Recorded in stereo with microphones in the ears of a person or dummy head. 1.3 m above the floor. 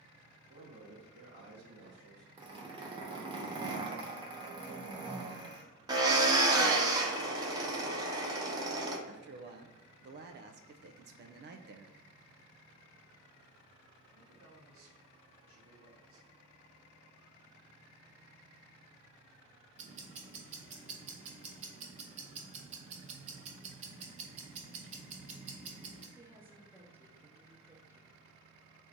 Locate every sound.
0.5 s a man speaking: 55° right (ahead or behind), 1.5 m
2.4 s a zipper: 25° right (ahead or behind), 0.9 m
5.9 s a drill: 25° right (ahead or behind), 0.8 m
9.1 s a man speaking: 50° right (ahead or behind), 0.5 m
14.1 s a man speaking: 70° right (ahead or behind), 1.2 m
19.8 s ticking: 30° right (ahead or behind), 0.7 m
26.1 s a woman speaking: 15° right (ahead or behind), 0.7 m